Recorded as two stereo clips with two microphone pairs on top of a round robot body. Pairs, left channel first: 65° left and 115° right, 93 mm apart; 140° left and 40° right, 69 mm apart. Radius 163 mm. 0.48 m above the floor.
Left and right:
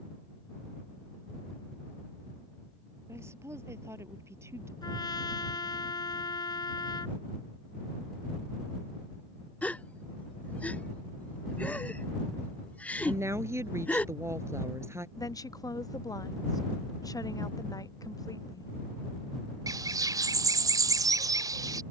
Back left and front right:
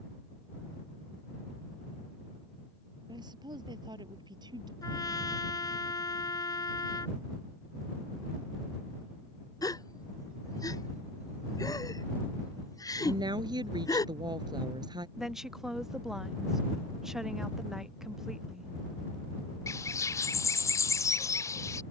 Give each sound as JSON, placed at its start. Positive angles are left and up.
{"t": 3.1, "sound": "a woman speaking", "azimuth_deg": -50}
{"t": 4.8, "sound": "a trumpet", "azimuth_deg": 115}
{"t": 9.6, "sound": "a gasp", "azimuth_deg": 145}
{"t": 13.1, "sound": "a woman speaking", "azimuth_deg": -50}
{"t": 15.2, "sound": "a woman speaking", "azimuth_deg": 55}
{"t": 19.7, "sound": "a bird", "azimuth_deg": -170}